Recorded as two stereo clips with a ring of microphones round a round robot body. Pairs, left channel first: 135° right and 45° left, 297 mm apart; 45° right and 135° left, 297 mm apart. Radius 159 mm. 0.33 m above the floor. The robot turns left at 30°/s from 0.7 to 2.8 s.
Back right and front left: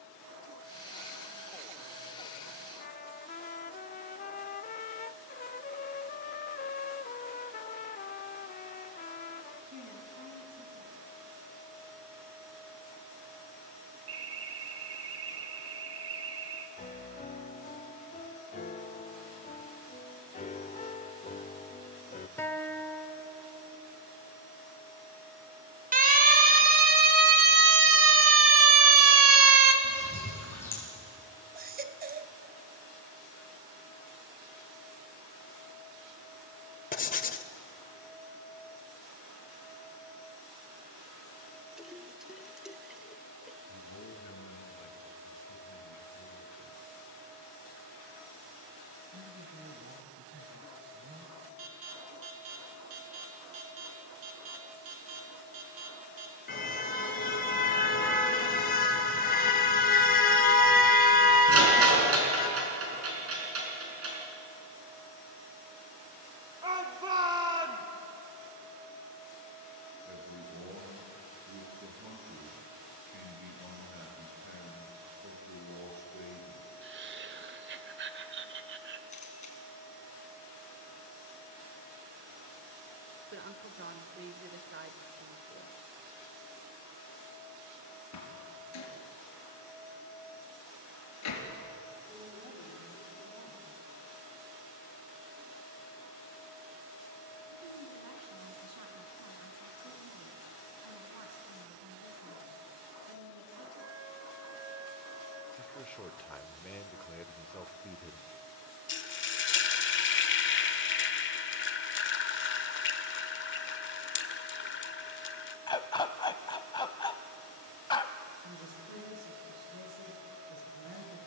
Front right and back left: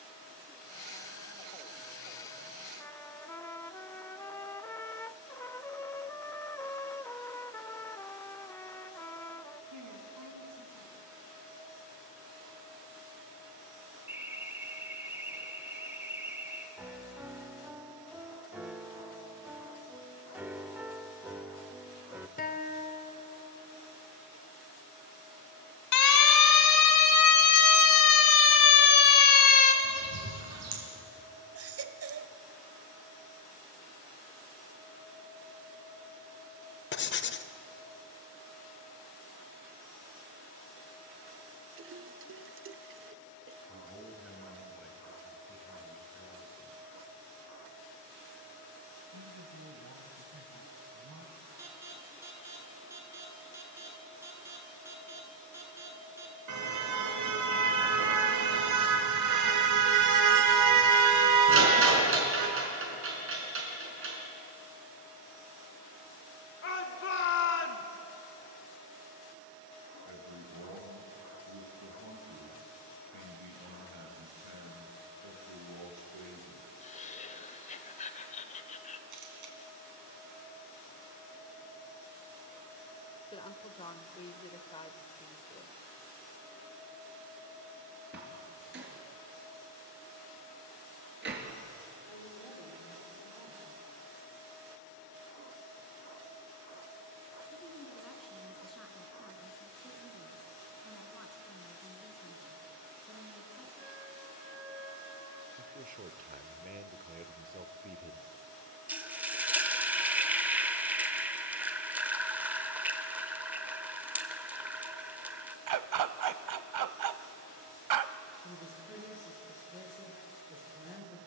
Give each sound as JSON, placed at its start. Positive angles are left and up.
{"t": 2.8, "sound": "a trumpet", "azimuth_deg": -120, "distance_m": 0.5}
{"t": 9.7, "sound": "a woman speaking", "azimuth_deg": 110, "distance_m": 4.5}
{"t": 14.1, "sound": "an alarm", "azimuth_deg": 55, "distance_m": 1.4}
{"t": 16.8, "sound": "a piano", "azimuth_deg": -150, "distance_m": 0.7}
{"t": 22.4, "sound": "a guitar", "azimuth_deg": -60, "distance_m": 1.6}
{"t": 25.9, "sound": "a siren", "azimuth_deg": -20, "distance_m": 3.5}
{"t": 29.8, "sound": "a bird", "azimuth_deg": 145, "distance_m": 5.0}
{"t": 31.6, "sound": "a baby crying", "azimuth_deg": 100, "distance_m": 1.2}
{"t": 36.9, "sound": "writing", "azimuth_deg": -85, "distance_m": 1.1}
{"t": 41.7, "sound": "a splash", "azimuth_deg": 135, "distance_m": 0.9}
{"t": 43.7, "sound": "a man speaking", "azimuth_deg": -135, "distance_m": 3.0}
{"t": 49.1, "sound": "a man speaking", "azimuth_deg": 100, "distance_m": 2.0}
{"t": 51.6, "sound": "an alarm", "azimuth_deg": 55, "distance_m": 3.5}
{"t": 56.5, "sound": "a car horn", "azimuth_deg": 165, "distance_m": 2.5}
{"t": 61.5, "sound": "a rattle", "azimuth_deg": 90, "distance_m": 5.5}
{"t": 66.6, "sound": "a shout", "azimuth_deg": -25, "distance_m": 1.7}
{"t": 70.0, "sound": "a man speaking", "azimuth_deg": 105, "distance_m": 5.0}
{"t": 76.8, "sound": "laughter", "azimuth_deg": 10, "distance_m": 1.3}
{"t": 79.1, "sound": "a camera shutter", "azimuth_deg": 160, "distance_m": 3.5}
{"t": 83.3, "sound": "a woman speaking", "azimuth_deg": 20, "distance_m": 1.4}
{"t": 88.1, "sound": "a door slam", "azimuth_deg": -170, "distance_m": 4.0}
{"t": 92.1, "sound": "a woman speaking", "azimuth_deg": 165, "distance_m": 7.5}
{"t": 97.5, "sound": "a woman speaking", "azimuth_deg": 45, "distance_m": 3.5}
{"t": 103.8, "sound": "a flute", "azimuth_deg": 90, "distance_m": 3.0}
{"t": 105.6, "sound": "a man speaking", "azimuth_deg": 145, "distance_m": 0.9}
{"t": 108.9, "sound": "frying", "azimuth_deg": -145, "distance_m": 1.0}
{"t": 115.7, "sound": "a dog barking", "azimuth_deg": 150, "distance_m": 0.9}
{"t": 118.4, "sound": "a woman speaking", "azimuth_deg": 55, "distance_m": 5.5}